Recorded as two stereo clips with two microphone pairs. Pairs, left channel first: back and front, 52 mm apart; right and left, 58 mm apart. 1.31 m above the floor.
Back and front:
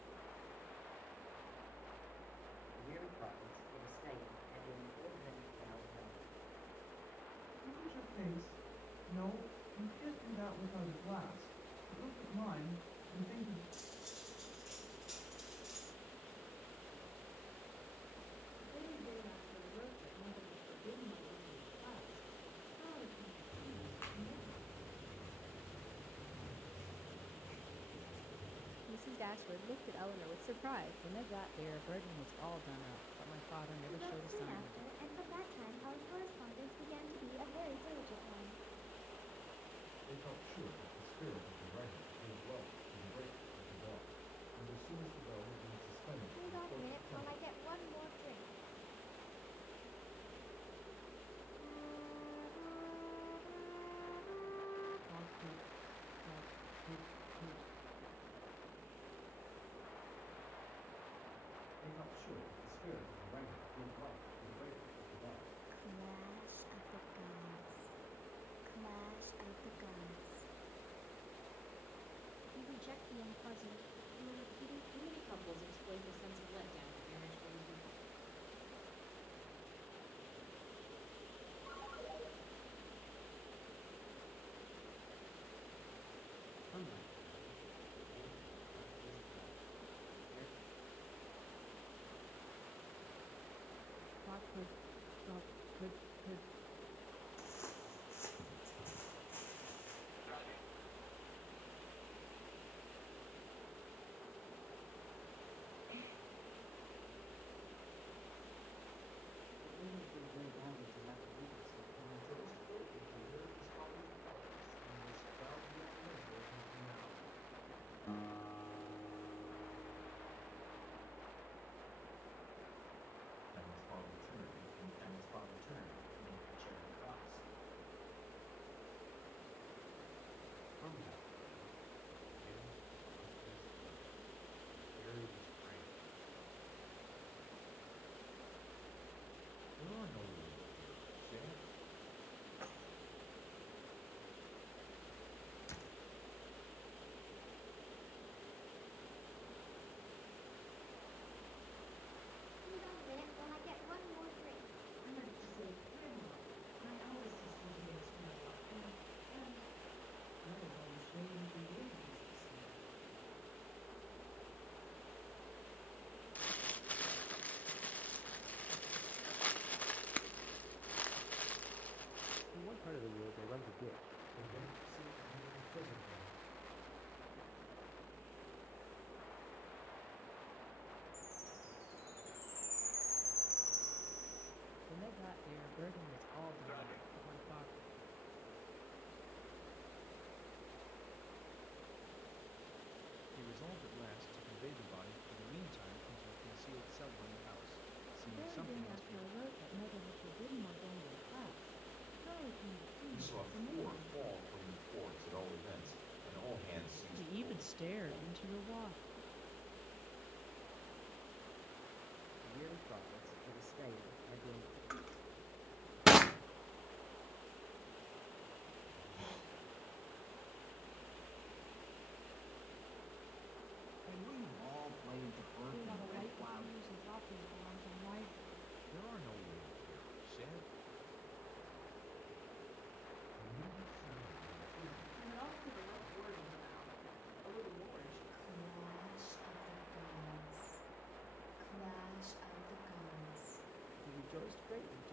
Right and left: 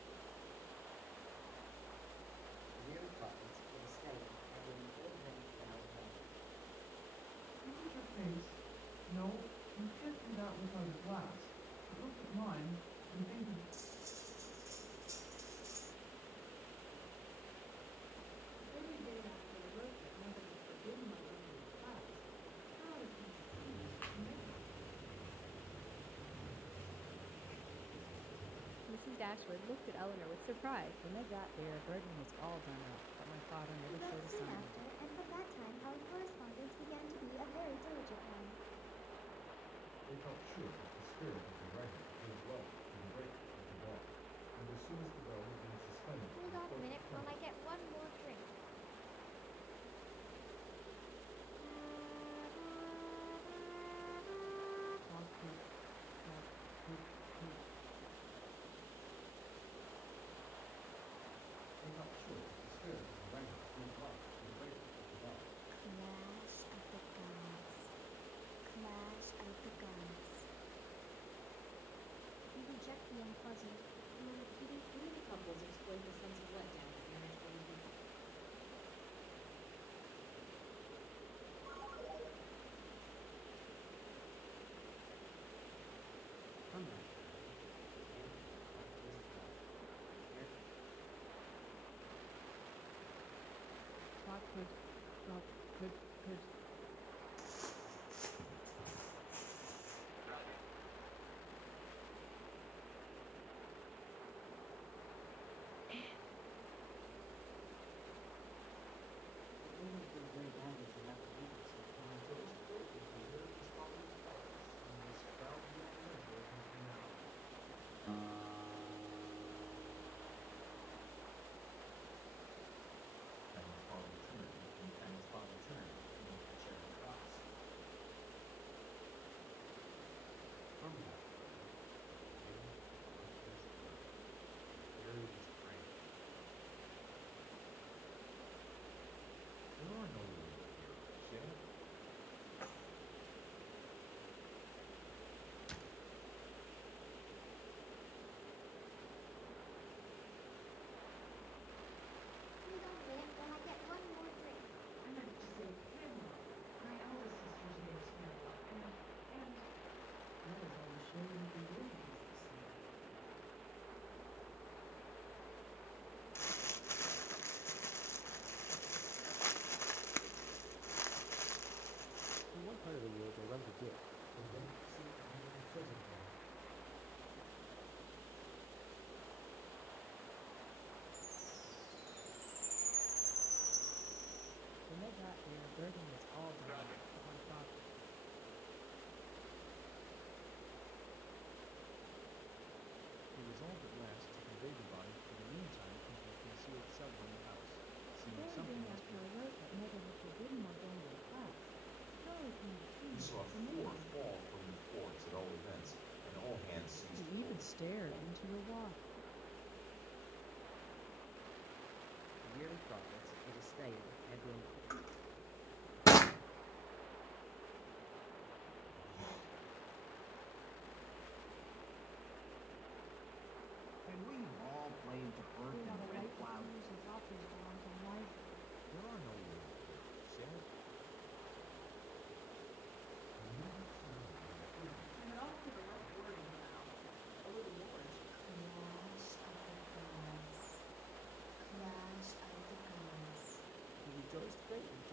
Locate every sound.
2.8 s a man speaking: 115° left, 3 m; by 6.3 s 130° left, 5 m
7.6 s a woman speaking: 145° right, 8 m
13.7 s cutlery clinking: 80° left, 1.4 m
18.6 s a woman speaking: 155° left, 3.5 m
23.5 s ticking: 145° right, 6 m
28.9 s a woman speaking: 35° left, 0.6 m
31.0 s a woman speaking: 120° left, 0.7 m
33.9 s a woman speaking: 50° right, 1.6 m
40.1 s a man speaking: 130° right, 4.5 m
46.4 s a woman speaking: 160° right, 1.4 m
51.6 s a flute: 165° right, 0.9 m
55.1 s a woman speaking: 85° right, 1.6 m
61.8 s a man speaking: 150° right, 8 m
65.7 s a woman speaking: 45° left, 0.6 m
72.5 s a woman speaking: 70° right, 1.4 m
74.9 s a woman speaking: 90° right, 4.5 m
81.7 s a ringtone: 120° left, 2.5 m
86.7 s a man speaking: straight behind, 1.8 m
94.3 s a woman speaking: 25° right, 0.9 m
97.4 s footsteps: 175° left, 2.5 m; by 100.0 s 130° right, 3.5 m
100.3 s a man speaking: 140° left, 3 m
105.9 s whispering: straight ahead, 1.2 m
109.6 s a man speaking: 10° left, 1.6 m
112.0 s a man speaking: 170° left, 6 m
118.1 s a guitar: 160° left, 0.5 m
123.5 s a man speaking: 170° left, 7 m
125.0 s a man speaking: 120° right, 6.5 m
130.8 s a man speaking: 130° left, 3.5 m
139.8 s a man speaking: 145° left, 1.9 m
142.6 s keys jangling: 35° right, 0.6 m
145.7 s a door slam: 165° right, 1.1 m
152.6 s a woman speaking: 65° right, 4 m
155.0 s a woman speaking: 160° right, 8 m
160.4 s a woman speaking: 160° right, 6 m
166.3 s crumpling: 130° right, 0.7 m
172.5 s a man speaking: 110° left, 0.5 m
174.4 s a man speaking: 140° left, 5.5 m
181.1 s a chime: 175° left, 7 m
184.9 s a woman speaking: 65° left, 1.1 m
186.7 s a man speaking: 150° left, 0.7 m
193.4 s a man speaking: 90° left, 1.1 m
198.2 s a woman speaking: 80° left, 1.0 m
203.1 s a man speaking: 60° right, 4 m
207.2 s a woman speaking: 75° right, 0.6 m
212.4 s a man speaking: 5° left, 0.7 m
214.9 s crushing: 80° right, 1.9 m
218.8 s a hiss: 105° right, 2 m
224.1 s a man speaking: 15° left, 1.3 m
225.7 s a woman speaking: 75° right, 1.9 m
228.9 s a man speaking: 110° right, 0.6 m
233.4 s a man speaking: 170° right, 4.5 m
235.1 s a woman speaking: 130° right, 9.5 m
238.3 s a woman speaking: 140° left, 5 m
244.1 s a man speaking: 60° left, 0.9 m